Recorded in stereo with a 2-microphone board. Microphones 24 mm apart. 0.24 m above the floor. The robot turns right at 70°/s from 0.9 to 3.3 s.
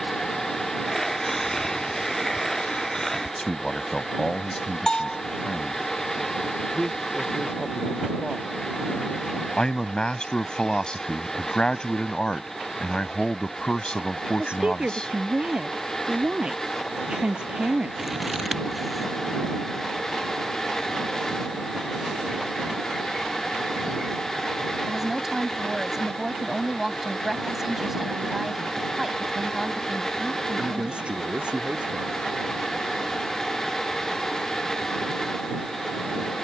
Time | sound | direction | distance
1.2 | whispering | 15° left | ?
3.4 | a man speaking | 25° left (ahead or behind) | ?
4.9 | a bell | 35° left (ahead or behind) | ?
6.8 | a man speaking | 15° left (ahead or behind) | ?
9.6 | a man speaking | 40° left (ahead or behind) | ?
14.4 | a woman speaking | 45° right (ahead or behind) | ?
18.0 | scissors | 10° right (ahead or behind) | ?
24.9 | a woman speaking | 15° right (ahead or behind) | ?
30.6 | a man speaking | 50° right (ahead or behind) | ?